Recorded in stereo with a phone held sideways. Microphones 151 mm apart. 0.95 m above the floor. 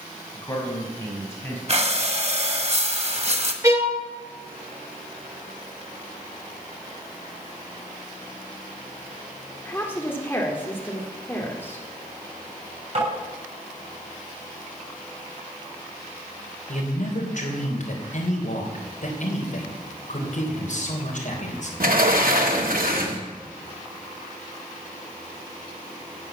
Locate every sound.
0.3 s a man speaking: 25° left (ahead or behind), 6.5 m; by 1.6 s 10° left (ahead or behind), 5.5 m
1.7 s breathing: 45° right (ahead or behind), 1.5 m
3.6 s a violin: 20° right (ahead or behind), 1.3 m
9.7 s a woman speaking: 15° left (ahead or behind), 2.5 m
12.9 s tapping: 40° right (ahead or behind), 7.5 m
16.7 s a man speaking: 55° left (ahead or behind), 3.5 m
21.8 s a sliding door: 70° right (ahead or behind), 2.0 m